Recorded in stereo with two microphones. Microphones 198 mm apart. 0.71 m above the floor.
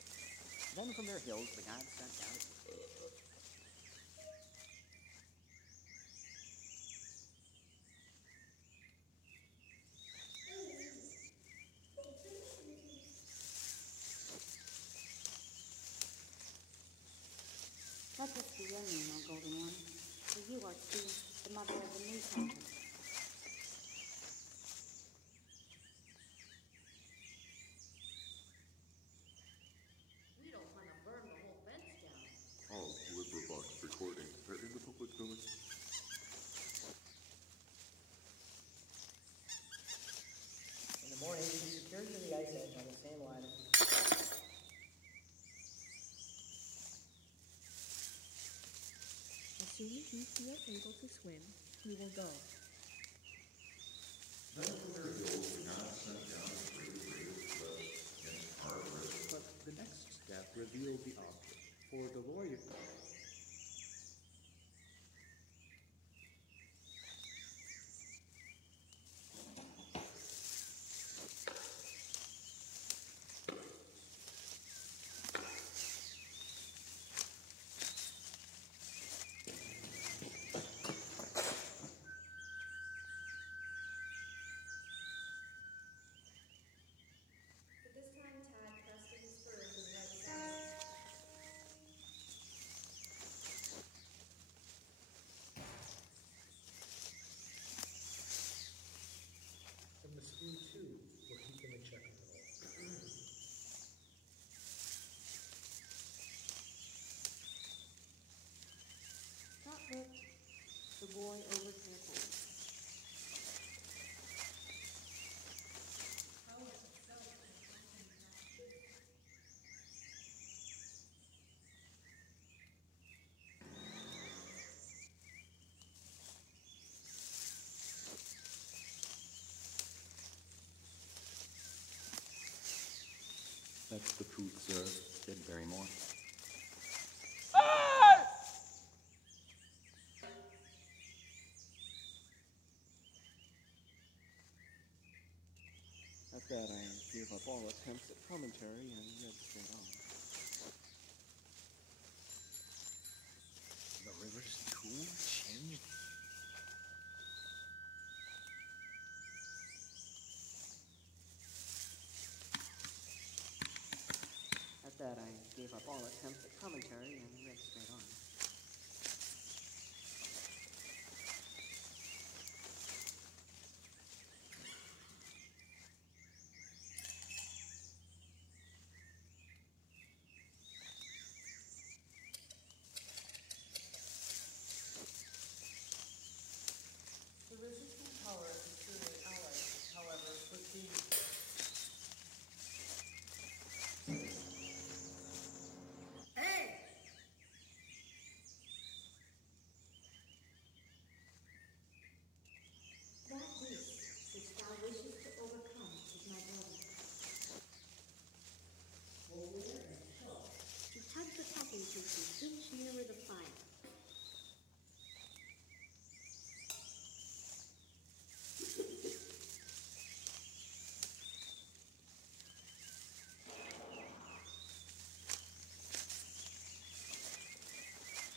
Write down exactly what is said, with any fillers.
Then from their hills the gods sent down a Let this be your name, O Golden One, for you are to be the mother of the new temple. We don't want to burn the whole fence down. All LibriVox recordings are in the public domain. In the morning, be secured to the ice edge on the same line as the As soon as you feel able to swim, we will go. Then from their hills, the gods sent down a great rate of flesh against Tartarus. But the next step revealed the opposite, for the warrior... And the spoon, too, will keep them in check of the wall. That looked the boy over carefully. How was it felt like That's the truth, sir. Said Barrymore. Ah! At that, I gave up all attempts at commentary and read straight on. The river's cool changed. At that, I gave up all attempts at commentary and read straight on. The resistant power of the Syrian allies, however, was being which thou wishes to overcome is my brother. Over and show. He tugs the packing pieces inch nearer the fire.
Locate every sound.
0.7 s a man speaking: 35° left (ahead or behind), 0.6 m; by 2.5 s 10° right (ahead or behind), 1.9 m
2.6 s a bird: 30° left (ahead or behind), 0.8 m
4.2 s dishes clattering: 35° right (ahead or behind), 6.5 m
10.5 s a child speaking: 85° left, 6 m
12.0 s dishes clattering: 30° left (ahead or behind), 1.4 m
18.2 s a woman speaking: 25° right (ahead or behind), 1.5 m
21.7 s a toilet flushing: 35° left (ahead or behind), 0.7 m
30.4 s a woman speaking: 75° left (ahead or behind), 2.5 m
32.7 s a man speaking: 10° left (ahead or behind), 1.6 m
35.5 s a squeak: 80° right, 1.4 m
41.0 s a man speaking: 10° left (ahead or behind), 3 m
43.7 s breaking glass: 75° right (ahead or behind), 0.6 m
49.6 s a woman speaking: 55° left (ahead or behind), 0.7 m
54.5 s a man speaking: 75° left (ahead or behind), 6.5 m
59.3 s a man speaking: 65° left (ahead or behind), 1.5 m
62.7 s a pop: 25° right (ahead or behind), 7 m
69.3 s a drawer: 30° left (ahead or behind), 1.2 m
71.5 s a clap: 60° left (ahead or behind), 3 m
79.5 s running footsteps: 45° left (ahead or behind), 1.0 m; by 81.9 s 10° left (ahead or behind), 2.5 m
82.0 s a flute: 75° left (ahead or behind), 8.5 m
87.8 s a woman speaking: 45° right (ahead or behind), 4 m
90.3 s a guitar: 25° left (ahead or behind), 5.5 m
95.6 s a gunshot: 45° left (ahead or behind), 6.5 m
100.0 s a man speaking: 75° right (ahead or behind), 3 m
102.6 s throat clearing: 60° left (ahead or behind), 3.5 m
109.6 s a woman speaking: 25° left (ahead or behind), 2 m
116.4 s a woman speaking: 65° right (ahead or behind), 5 m
118.6 s a cowbell: 15° left (ahead or behind), 4.5 m
123.6 s a cupboard door: 15° left (ahead or behind), 6 m
133.9 s a man speaking: centre (ahead or behind), 1.4 m
137.5 s a scream: centre (ahead or behind), 0.7 m
140.2 s a snare drum: 55° right (ahead or behind), 1.8 m
146.3 s a man speaking: 45° left (ahead or behind), 0.7 m
152.3 s a bicycle bell: 30° left (ahead or behind), 5 m
154.0 s a man speaking: 5° left (ahead or behind), 0.6 m
155.9 s a flute: 65° right (ahead or behind), 2 m
162.5 s tapping: 65° left (ahead or behind), 0.9 m
164.8 s a man speaking: centre (ahead or behind), 1.7 m
174.5 s a squeak: 80° left, 4 m
177.0 s a clink: 45° left (ahead or behind), 2.5 m
182.3 s scissors: 20° right (ahead or behind), 2.5 m
187.5 s a woman speaking: 25° right (ahead or behind), 3.5 m
191.1 s breaking glass: 40° left (ahead or behind), 2.5 m
194.1 s a microwave: 5° right (ahead or behind), 0.8 m
196.4 s a shout: 70° right (ahead or behind), 1.9 m
203.3 s a woman speaking: 55° left (ahead or behind), 2.5 m
209.3 s a man speaking: 45° left (ahead or behind), 6 m
210.9 s a woman speaking: 75° left (ahead or behind), 1.7 m
213.8 s a snare drum: 70° left (ahead or behind), 4.5 m
216.7 s a bell: 25° left (ahead or behind), 2.5 m
218.6 s a whoosh: 60° left (ahead or behind), 1.2 m
223.4 s an explosion: 35° left (ahead or behind), 2.5 m